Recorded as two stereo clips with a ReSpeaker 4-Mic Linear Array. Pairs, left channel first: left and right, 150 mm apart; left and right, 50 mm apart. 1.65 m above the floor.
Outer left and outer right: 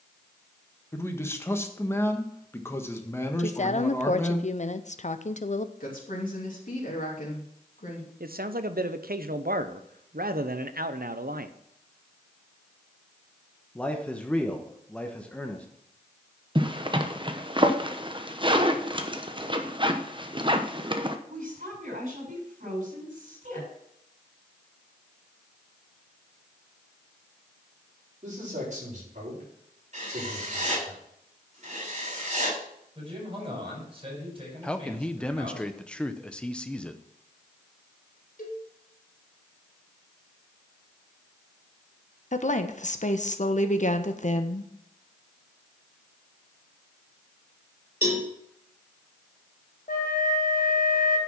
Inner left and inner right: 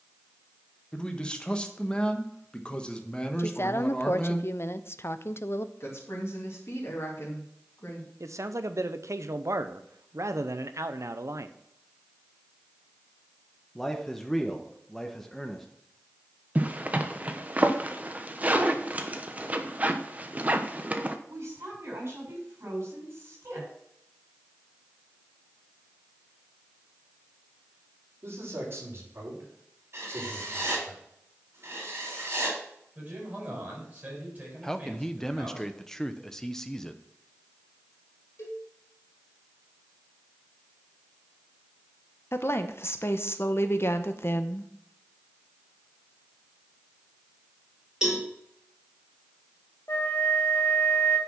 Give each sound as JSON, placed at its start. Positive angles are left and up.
{"t": 0.9, "sound": "a man speaking", "side_deg": 15, "distance_m": 1.4}
{"t": 3.4, "sound": "a woman speaking", "side_deg": 55, "distance_m": 0.7}
{"t": 5.8, "sound": "a woman speaking", "side_deg": 65, "distance_m": 2.5}
{"t": 8.2, "sound": "a man speaking", "side_deg": -80, "distance_m": 0.8}
{"t": 13.8, "sound": "a man speaking", "side_deg": 10, "distance_m": 1.1}
{"t": 16.6, "sound": "a zipper", "side_deg": -35, "distance_m": 0.9}
{"t": 21.3, "sound": "a woman speaking", "side_deg": -60, "distance_m": 6.5}
{"t": 28.2, "sound": "a man speaking", "side_deg": -55, "distance_m": 5.5}
{"t": 29.9, "sound": "writing", "side_deg": -50, "distance_m": 6.0}
{"t": 33.0, "sound": "a man speaking", "side_deg": -40, "distance_m": 6.0}
{"t": 34.6, "sound": "a man speaking", "side_deg": 5, "distance_m": 0.8}
{"t": 38.4, "sound": "a cowbell", "side_deg": 60, "distance_m": 3.0}
{"t": 42.3, "sound": "a woman speaking", "side_deg": 55, "distance_m": 1.0}
{"t": 48.0, "sound": "a cowbell", "side_deg": -15, "distance_m": 6.5}
{"t": 49.9, "sound": "a flute", "side_deg": 65, "distance_m": 1.3}